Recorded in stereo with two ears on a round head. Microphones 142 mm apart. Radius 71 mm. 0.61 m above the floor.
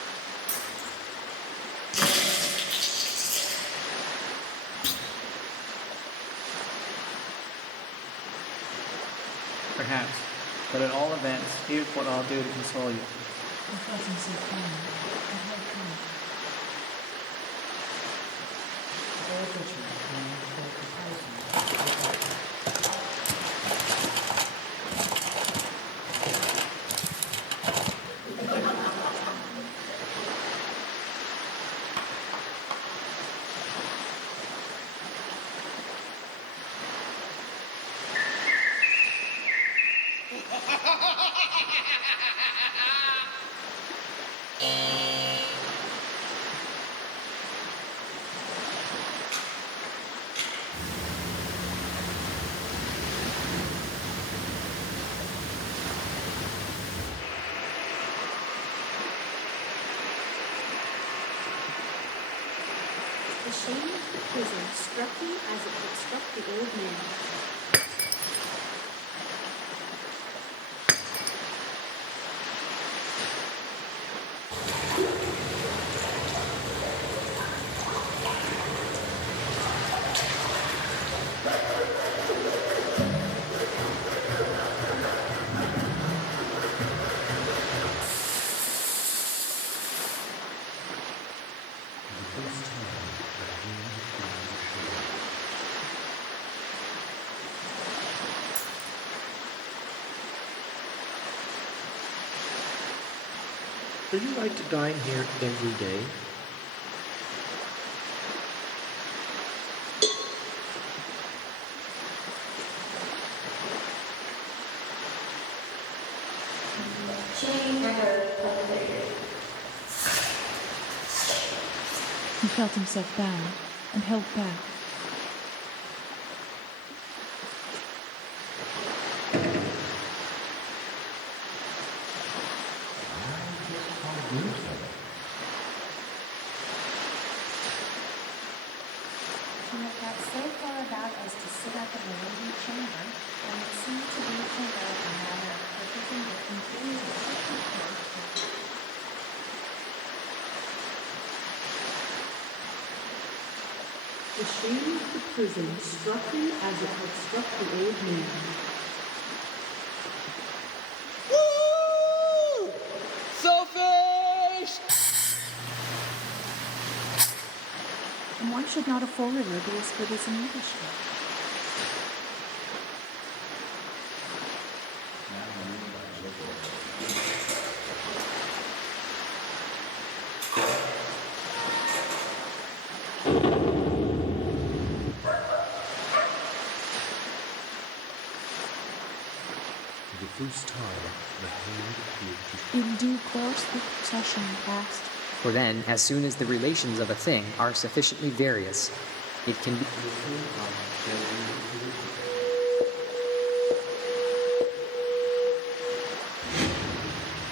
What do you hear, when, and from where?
0.5 s keys jangling: 55° right (ahead or behind), 7.5 m
1.9 s a crack: centre (ahead or behind), 8.5 m
4.8 s a clunk: 90° left, 3 m
9.8 s a man speaking: 10° left (ahead or behind), 1.3 m
13.7 s a woman speaking: 50° right (ahead or behind), 4.5 m
19.2 s a man speaking: 75° right (ahead or behind), 4 m
21.1 s a drawer: 35° right (ahead or behind), 1.0 m
28.1 s laughter: 45° left (ahead or behind), 3 m
32.0 s knocking: 35° right (ahead or behind), 4 m
38.1 s a bird: 85° left, 1.3 m
40.3 s laughter: 45° left (ahead or behind), 1.5 m
44.6 s a buzzer: 35° right (ahead or behind), 1.6 m
49.3 s a camera shutter: 40° right (ahead or behind), 7 m
50.7 s ticking: 85° right, 9.5 m
57.2 s a buzzer: 25° left (ahead or behind), 9 m
63.4 s a woman speaking: 55° right (ahead or behind), 2 m
67.7 s breaking glass: 10° right (ahead or behind), 0.8 m
74.5 s a bird: 35° right (ahead or behind), 7.5 m
81.4 s scissors: 75° right (ahead or behind), 10 m
88.0 s a rattle: 65° right (ahead or behind), 7 m
92.1 s a man speaking: 30° left (ahead or behind), 9.5 m
98.5 s keys jangling: 75° right (ahead or behind), 3 m
104.1 s a man speaking: 10° right (ahead or behind), 1.6 m
110.0 s a cowbell: 40° right (ahead or behind), 1.9 m
116.7 s chewing: 70° right (ahead or behind), 8.5 m
122.4 s a woman speaking: 5° left (ahead or behind), 0.6 m
129.3 s a gunshot: 55° right (ahead or behind), 3 m
133.0 s a man speaking: 35° right (ahead or behind), 4 m
139.6 s a woman speaking: 15° left (ahead or behind), 4 m
146.4 s a woman speaking: 70° right (ahead or behind), 3 m
148.4 s a cowbell: 80° left, 4 m
154.4 s a woman speaking: 55° right (ahead or behind), 2 m
161.3 s a shout: 25° left (ahead or behind), 1.0 m
164.9 s a hiss: 5° right (ahead or behind), 3 m
168.4 s a woman speaking: 15° right (ahead or behind), 1.0 m
175.3 s a man speaking: 20° left (ahead or behind), 9.5 m
176.6 s cutlery clinking: 40° right (ahead or behind), 3.5 m
181.3 s a squeak: 30° right (ahead or behind), 6.5 m
183.2 s an explosion: 30° left (ahead or behind), 0.9 m
185.2 s a shout: 65° left (ahead or behind), 3 m
190.1 s a man speaking: 35° right (ahead or behind), 1.0 m
192.7 s a woman speaking: 20° left (ahead or behind), 0.7 m
195.4 s a man speaking: 20° left (ahead or behind), 0.6 m
199.9 s a man speaking: 15° right (ahead or behind), 7.5 m
202.2 s an alarm: 35° right (ahead or behind), 2.0 m
206.4 s a whoosh: 75° right (ahead or behind), 8 m